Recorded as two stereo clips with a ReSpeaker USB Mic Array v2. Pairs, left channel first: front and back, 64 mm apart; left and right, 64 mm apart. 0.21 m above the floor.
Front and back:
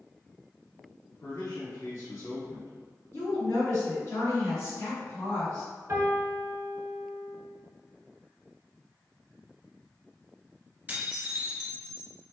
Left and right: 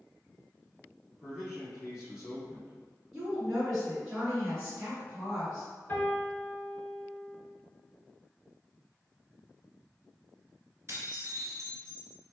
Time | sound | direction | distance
1.1 | a man speaking | 20° right | 1.9 m
3.1 | a woman speaking | 10° right | 1.8 m
5.9 | a piano | 140° left | 0.7 m
10.9 | dishes clattering | 120° right | 1.3 m